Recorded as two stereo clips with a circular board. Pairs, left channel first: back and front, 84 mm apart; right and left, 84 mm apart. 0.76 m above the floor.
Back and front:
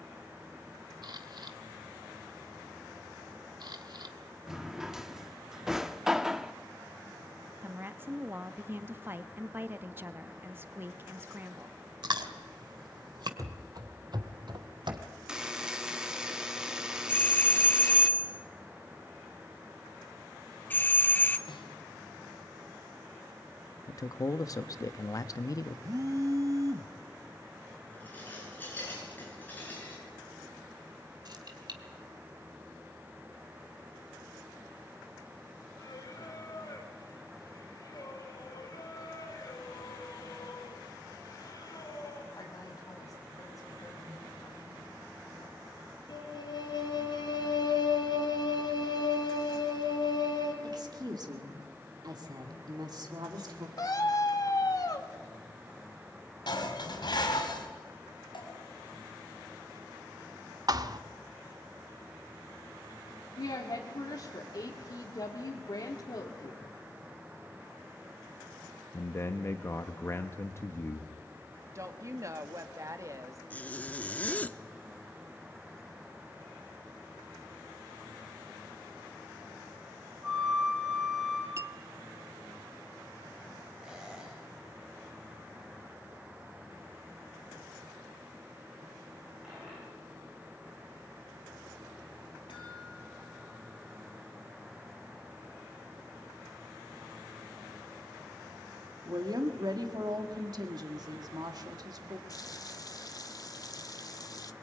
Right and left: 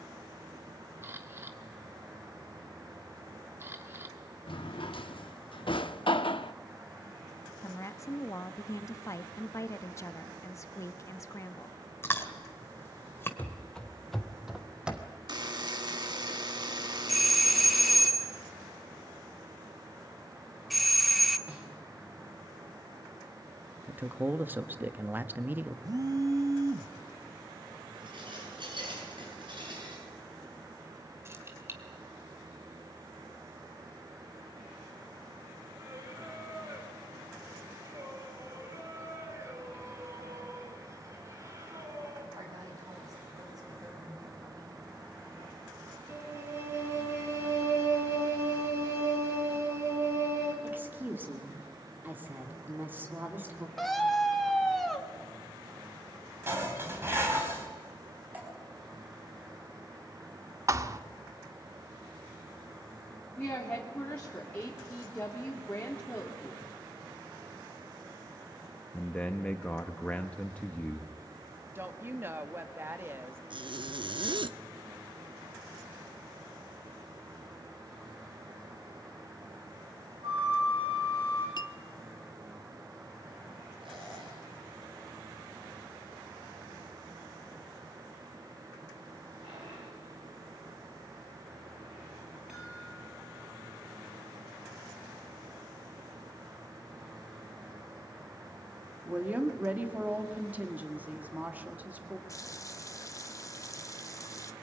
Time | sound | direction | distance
1.0 | a camera shutter | 30° left | 1.3 m
4.5 | a drawer | 85° right | 0.6 m
7.6 | a woman speaking | 50° right | 1.0 m
12.0 | chewing | 25° right | 1.6 m
13.4 | running footsteps | 25° right | 1.1 m
15.3 | a buzzer | 80° left | 1.8 m
17.1 | a doorbell | straight behind | 0.9 m
21.5 | a snare drum | 165° left | 5.5 m
23.9 | a man speaking | 150° left | 0.8 m
25.8 | a phone buzzing | 45° left | 0.6 m
27.9 | dishes clattering | 115° left | 7.5 m
31.2 | keys jangling | 30° left | 2 m
35.8 | singing | 140° left | 3 m
42.3 | a woman speaking | 135° left | 5.5 m
46.1 | a violin | 150° left | 4 m
50.6 | a woman speaking | 25° left | 2.5 m
53.8 | a scream | 175° right | 1.2 m
56.5 | dishes clattering | 150° left | 3.5 m
58.3 | dripping | 160° left | 6.5 m
60.7 | a thud | 40° left | 0.7 m
63.4 | a woman speaking | 160° right | 2 m
68.9 | a man speaking | 150° right | 0.9 m
71.8 | a woman speaking | 35° left | 1.3 m
73.5 | a zipper | 110° left | 0.6 m
80.2 | a flute | 85° left | 8.5 m
81.6 | a clink | 55° right | 0.7 m
83.8 | a squeak | 80° left | 7.5 m
89.4 | a dropped coin | 80° left | 10 m
92.5 | a chime | 170° left | 7 m
99.0 | a woman speaking | 25° left | 1.7 m
102.3 | a running tap | 140° right | 0.9 m